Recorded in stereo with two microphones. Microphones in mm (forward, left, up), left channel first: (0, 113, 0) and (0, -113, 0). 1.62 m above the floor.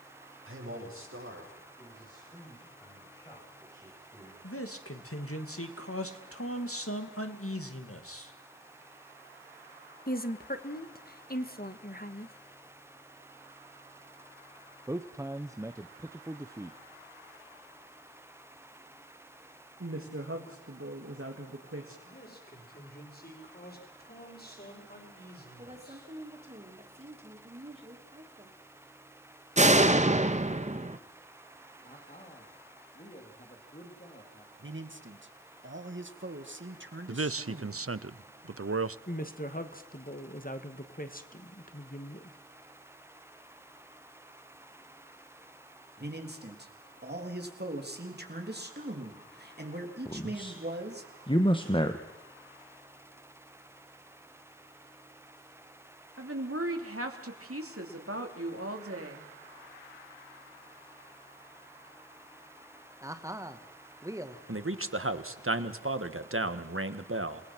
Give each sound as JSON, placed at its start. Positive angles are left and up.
{"t": 0.5, "sound": "a man speaking", "side_deg": -70, "distance_m": 6.0}
{"t": 1.8, "sound": "a man speaking", "side_deg": 20, "distance_m": 8.0}
{"t": 4.4, "sound": "a man speaking", "side_deg": 80, "distance_m": 2.0}
{"t": 10.1, "sound": "a woman speaking", "side_deg": 40, "distance_m": 1.3}
{"t": 14.9, "sound": "a man speaking", "side_deg": -15, "distance_m": 0.7}
{"t": 19.8, "sound": "a woman speaking", "side_deg": -75, "distance_m": 2.0}
{"t": 22.0, "sound": "a man speaking", "side_deg": 45, "distance_m": 4.5}
{"t": 25.6, "sound": "a woman speaking", "side_deg": -30, "distance_m": 2.5}
{"t": 29.6, "sound": "a door slam", "side_deg": -30, "distance_m": 1.0}
{"t": 31.8, "sound": "a man speaking", "side_deg": 35, "distance_m": 3.0}
{"t": 34.6, "sound": "a man speaking", "side_deg": -60, "distance_m": 1.7}
{"t": 37.1, "sound": "a man speaking", "side_deg": -80, "distance_m": 0.7}
{"t": 39.1, "sound": "a woman speaking", "side_deg": 40, "distance_m": 1.5}
{"t": 46.0, "sound": "a man speaking", "side_deg": -45, "distance_m": 3.0}
{"t": 50.0, "sound": "a man speaking", "side_deg": 20, "distance_m": 1.1}
{"t": 56.2, "sound": "a woman speaking", "side_deg": -80, "distance_m": 3.0}
{"t": 63.0, "sound": "a man speaking", "side_deg": -15, "distance_m": 1.7}
{"t": 64.5, "sound": "a man speaking", "side_deg": -70, "distance_m": 1.4}